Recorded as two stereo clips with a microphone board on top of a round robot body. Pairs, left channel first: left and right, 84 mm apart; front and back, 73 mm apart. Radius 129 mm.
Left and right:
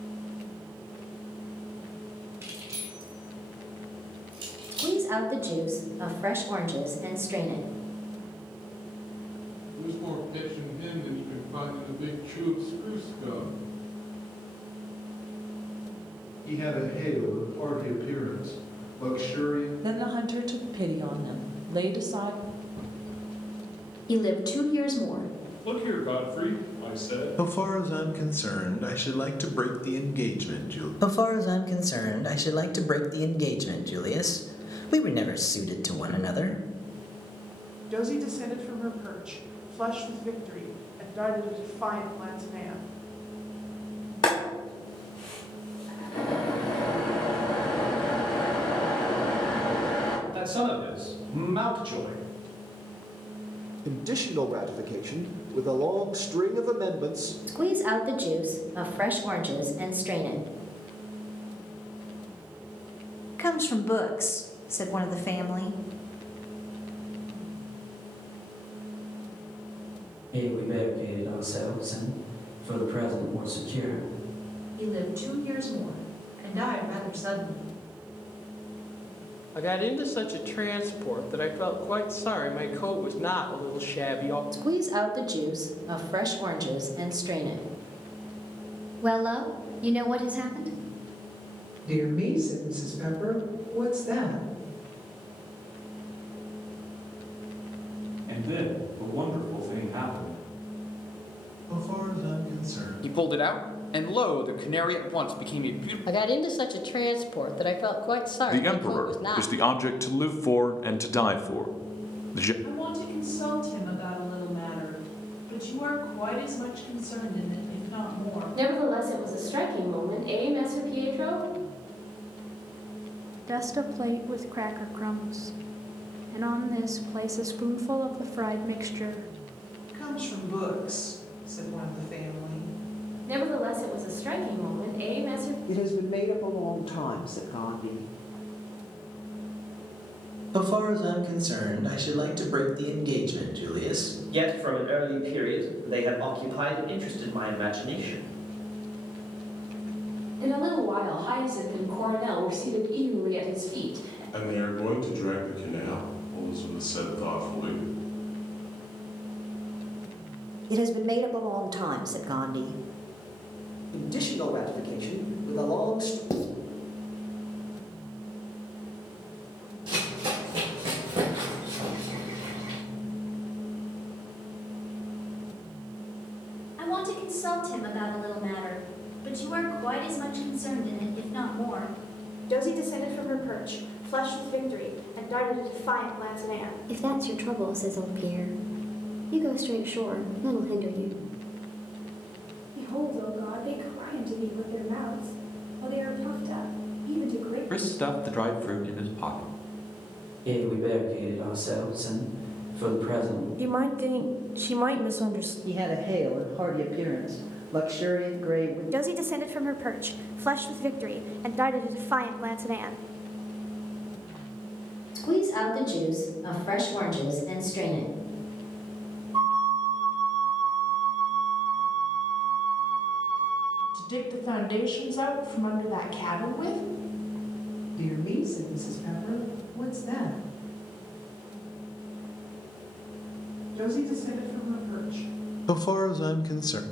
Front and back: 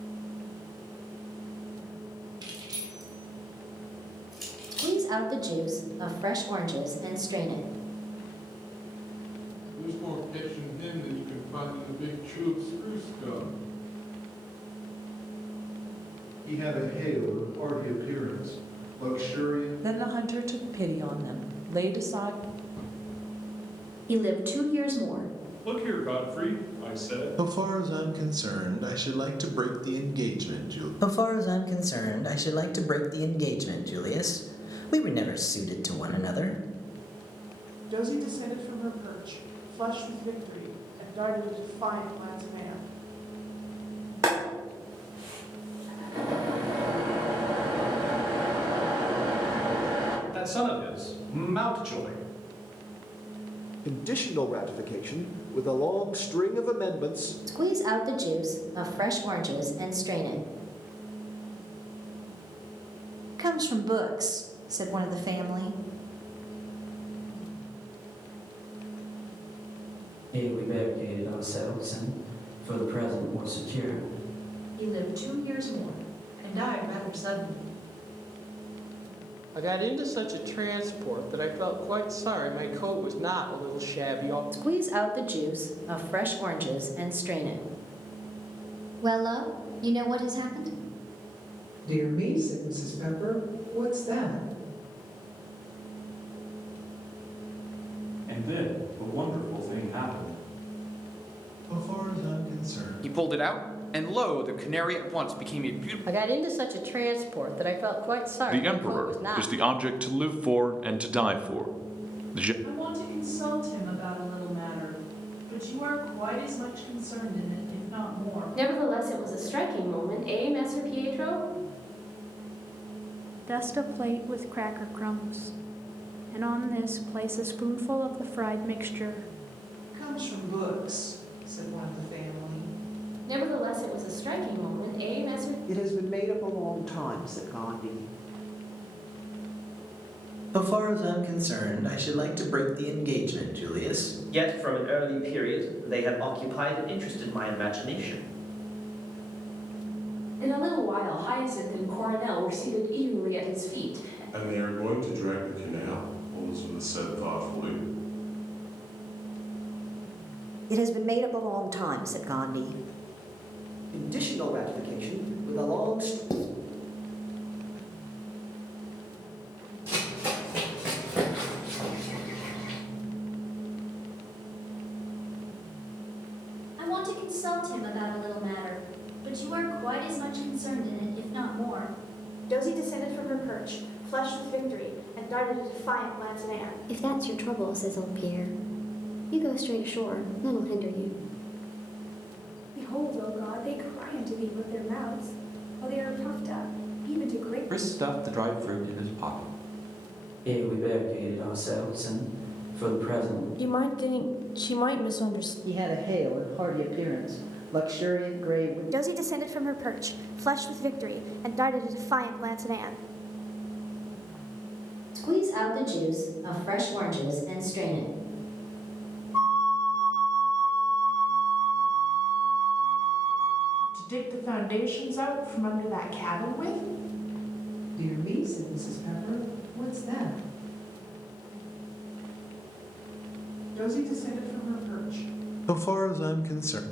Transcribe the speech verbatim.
Squeeze out the juice of fresh oranges and strain it. There's more catch in him than you can find in the big chew of spruce gum. He had a hale, hearty appearance, luxuriant. Then the hunter took pity on them, laid aside. He lived two years more. Look here, Godfrey, I said. So far as I'm concerned, I should like to break the engagement, Julius. So far as I'm concerned, I should like to break the engagement, Julius. We were never suited to one another. Josie descended from her perch, flushed with victory, and guarded a defiant man's man. That son of his, Mountjoy. Conditional ratification with a long string of amendments. Squeeze out the juice of fresh oranges and strain it. Comes from books, said one of the family. Here we barricaded ourselves and, for the present, were secure. He lived two years more and died rather suddenly. I got into such a transport that I felt quite sorry my coat was not a little shabby. Squeeze out the juice of fresh oranges and strain it. Well, love, you know what has happened? Dear me, said Missus Pepper, what's that? And then a wonderful thing happened. So far as I'm concerned. He pulled it out, and lo, the canary at once became a beautiful... I got into such a transport that I felt quite sorry. The Emperor is the object to live for and to die for. The I want to consult him about a little matter, but you are quite as much concerned in it, if not more. Nevertheless, it was a striking moment, eh, Messer Pietro? Dust a plate with cracker crumbs, and on this place a spoonful of the fried mixture. Comes from books, said one of the family. Nevertheless, it was a striking moment, eh, Messer? It has been made up a long time, said Condy. So far as I'm concerned, I should like to break the engagement, Julius. Yet, from an early period, they have occupied and interested my imagination. In a little while, Hyacinth and Coronel were seated eagerly at his feet. And they are going to drag the canal, Elizabeth said thoughtfully. It has been made up a long time, said Gandhi. Conditional ratification with a long... I want to consult him about a little matter, but you are quite as much concerned in it, if not more. Josie descended from her perch, flushed with victory, and darted a defiant glance at Anne. If that's your trouble, says old Pierre, you go straight ashore, none will hinder you. Behold, O God, they cry unto thee with their mouths, while they are puffed up, even to great... Chris stuffed the dried fruit in his pocket. Here we barricaded ourselves, and for the present... You might think she might misunderstand. He had a hale and hearty appearance, luxuriant gray... Josie descended from her perch, flushed with victory, and darted a defiant glance at Anne. Squeeze out the juice of fresh oranges and strain it. Dig the foundations out from under that cabin with? Dear me, said Missus Pepper, what's that? Josie descended from her perch. So far as I'm concerned.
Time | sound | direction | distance
2.4 | keys jangling | 155° right | 1.3 m
4.7 | a woman speaking | 150° right | 1.2 m
9.8 | a man speaking | 90° right | 2.5 m
16.4 | a man speaking | 130° left | 3 m
19.8 | a woman speaking | 130° right | 0.7 m
22.4 | footsteps | 105° right | 2.5 m
24.1 | a woman speaking | 120° left | 1.3 m
25.6 | a man speaking | 85° left | 1.4 m
27.4 | a man speaking | 155° left | 0.8 m
31.0 | a man speaking | 40° left | 0.6 m
37.9 | a woman speaking | 170° right | 1.3 m
44.2 | boiling | 125° left | 1.1 m
50.3 | a man speaking | 95° right | 2.5 m
53.9 | a man speaking | 60° right | 0.6 m
57.5 | a woman speaking | 155° right | 1.1 m
63.4 | a woman speaking | 150° left | 0.8 m
70.3 | a man speaking | 140° right | 3 m
74.8 | a woman speaking | 145° right | 2.5 m
79.5 | a woman speaking | 150° left | 0.8 m
84.5 | a woman speaking | 120° right | 1.0 m
89.0 | a woman speaking | 165° right | 0.9 m
91.8 | a woman speaking | 165° right | 2 m
98.3 | a man speaking | 130° right | 2.5 m
101.7 | a man speaking | 140° right | 3 m
103.0 | a man speaking | 90° left | 0.6 m
106.1 | a woman speaking | 120° left | 0.6 m
108.5 | a man speaking | 115° left | 0.6 m
112.6 | a woman speaking | 120° left | 2.5 m
118.5 | a woman speaking | 100° right | 1.2 m
123.5 | a woman speaking | 130° right | 0.7 m
129.9 | a woman speaking | 165° left | 2.0 m
133.3 | a woman speaking | 155° right | 1.4 m
135.7 | a woman speaking | 80° left | 0.5 m
140.5 | a man speaking | 120° right | 1.3 m
144.3 | a man speaking | 100° right | 2 m
150.4 | a woman speaking | 125° right | 3 m
154.3 | a man speaking | 125° left | 1.8 m
160.7 | a woman speaking | 130° right | 0.7 m
163.9 | a man speaking | 115° left | 1.5 m
166.3 | writing | 40° left | 0.7 m
169.9 | running footsteps | 120° right | 2 m
176.8 | a woman speaking | 155° left | 2 m
182.5 | a woman speaking | 70° left | 0.8 m
186.9 | a woman speaking | 50° right | 0.7 m
192.8 | a woman speaking | 90° right | 2.5 m
197.7 | a man speaking | 155° left | 0.9 m
200.4 | a man speaking | 110° right | 2 m
203.6 | a woman speaking | 25° right | 0.6 m
205.7 | a man speaking | 140° right | 0.6 m
208.9 | a woman speaking | 150° right | 0.5 m
215.2 | a woman speaking | 130° left | 2.5 m
219.3 | a flute | 130° right | 2.5 m
223.9 | a woman speaking | 65° left | 1.4 m
227.9 | a woman speaking | 135° left | 2.5 m
233.8 | a woman speaking | 100° right | 2.5 m
235.7 | a man speaking | 50° left | 0.5 m